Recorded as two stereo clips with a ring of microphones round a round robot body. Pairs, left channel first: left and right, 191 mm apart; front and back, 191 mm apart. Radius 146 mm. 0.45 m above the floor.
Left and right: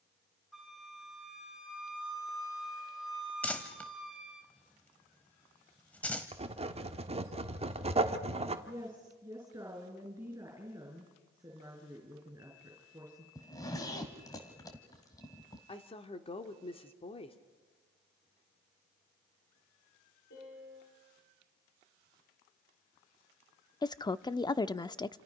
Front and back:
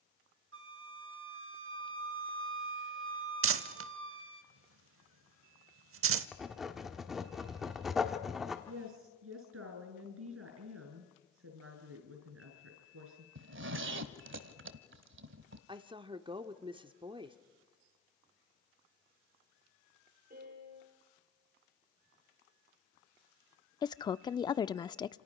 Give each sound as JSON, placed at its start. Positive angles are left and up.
{"t": 0.5, "sound": "a flute", "azimuth_deg": 180, "distance_m": 3.0}
{"t": 3.4, "sound": "crumpling", "azimuth_deg": 175, "distance_m": 0.6}
{"t": 6.3, "sound": "writing", "azimuth_deg": -95, "distance_m": 1.4}
{"t": 8.7, "sound": "a woman speaking", "azimuth_deg": -170, "distance_m": 7.0}
{"t": 13.3, "sound": "a zipper", "azimuth_deg": 165, "distance_m": 1.3}
{"t": 15.7, "sound": "a woman speaking", "azimuth_deg": 130, "distance_m": 1.2}
{"t": 20.3, "sound": "a piano", "azimuth_deg": 140, "distance_m": 7.5}
{"t": 23.8, "sound": "a woman speaking", "azimuth_deg": 45, "distance_m": 0.7}